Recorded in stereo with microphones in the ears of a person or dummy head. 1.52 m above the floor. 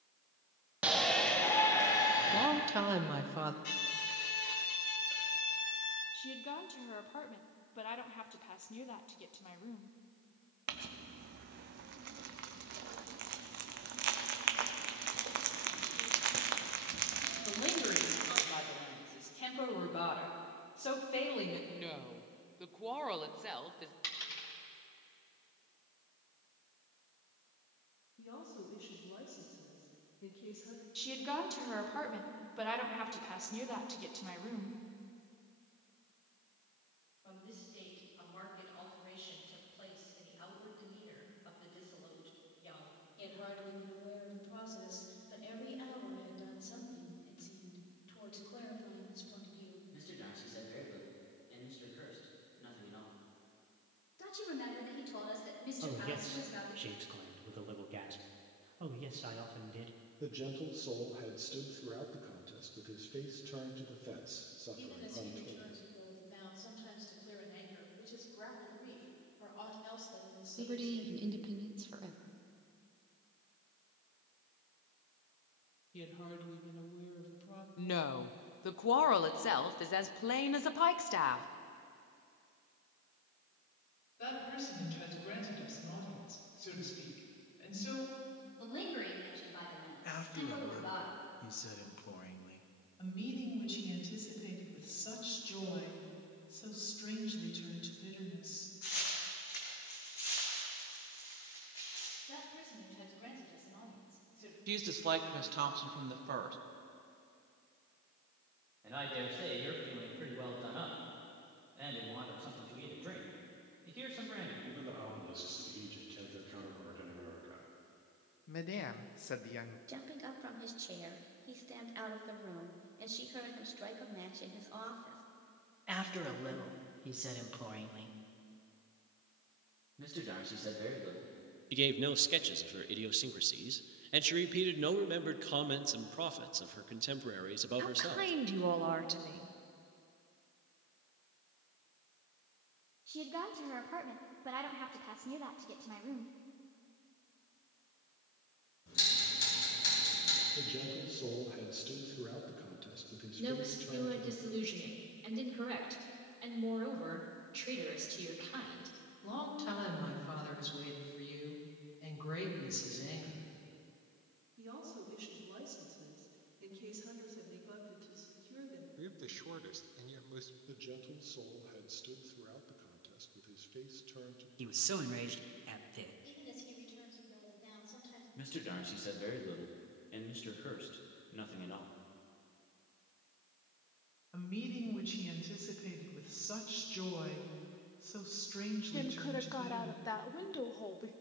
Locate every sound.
0.8 s a shout: centre (ahead or behind), 1.1 m; by 2.5 s 25° left (ahead or behind), 2.5 m
2.3 s a woman speaking: 15° right (ahead or behind), 0.9 m
3.6 s a violin: 45° left (ahead or behind), 1.6 m
6.1 s a woman speaking: 35° left (ahead or behind), 0.6 m
10.7 s crumpling: 55° right (ahead or behind), 0.6 m
17.4 s a woman speaking: 30° left (ahead or behind), 1.5 m
21.7 s a woman speaking: centre (ahead or behind), 0.7 m
24.0 s a dropped coin: 20° left (ahead or behind), 2.5 m
28.2 s a woman speaking: 65° left (ahead or behind), 1.2 m
30.9 s a woman speaking: centre (ahead or behind), 1.5 m
37.2 s a woman speaking: 30° left (ahead or behind), 6 m
43.2 s a woman speaking: 65° left (ahead or behind), 5.5 m
49.9 s a man speaking: 75° left (ahead or behind), 6.5 m
54.2 s a woman speaking: 70° left (ahead or behind), 4.5 m
55.8 s a man speaking: 40° right (ahead or behind), 1.2 m
60.2 s a man speaking: 15° right (ahead or behind), 1.2 m
64.8 s a woman speaking: 80° left, 4.5 m
70.6 s a woman speaking: 30° right (ahead or behind), 1.1 m
75.9 s a woman speaking: 40° left (ahead or behind), 1.8 m
77.8 s a woman speaking: 65° left (ahead or behind), 0.6 m
84.2 s a woman speaking: 60° left (ahead or behind), 7 m
88.6 s a woman speaking: 30° left (ahead or behind), 4.5 m
90.0 s a man speaking: 50° left (ahead or behind), 0.9 m
93.0 s a woman speaking: 30° left (ahead or behind), 3.5 m
98.8 s footsteps: 50° left (ahead or behind), 3 m; by 102.2 s 20° left (ahead or behind), 4.5 m
102.3 s a woman speaking: 40° left (ahead or behind), 4 m
104.7 s a woman speaking: 55° right (ahead or behind), 0.9 m
108.8 s a man speaking: 15° right (ahead or behind), 2 m
114.6 s a man speaking: 25° right (ahead or behind), 3.5 m
118.5 s a man speaking: 45° left (ahead or behind), 0.5 m
119.9 s a woman speaking: 15° right (ahead or behind), 1.4 m
125.9 s a man speaking: 10° right (ahead or behind), 1.3 m
130.0 s a man speaking: 20° right (ahead or behind), 1.4 m
131.7 s a man speaking: 40° right (ahead or behind), 0.6 m
137.8 s a woman speaking: 55° right (ahead or behind), 0.7 m
143.1 s a woman speaking: 20° right (ahead or behind), 0.5 m
148.9 s ticking: 80° left, 6.5 m
150.6 s a man speaking: 5° left (ahead or behind), 2.0 m
153.4 s a woman speaking: 40° right (ahead or behind), 2.5 m
159.2 s a woman speaking: 85° left, 3.5 m
164.6 s a woman speaking: 75° right (ahead or behind), 3.5 m
169.0 s a man speaking: 75° right (ahead or behind), 0.8 m
170.7 s a man speaking: 55° right (ahead or behind), 1.2 m
174.6 s a man speaking: 85° right, 0.9 m
176.2 s a woman speaking: 50° left (ahead or behind), 5 m
178.4 s a man speaking: 45° left (ahead or behind), 1.3 m
184.3 s a woman speaking: 10° left (ahead or behind), 1.8 m
188.9 s a woman speaking: 20° left (ahead or behind), 0.6 m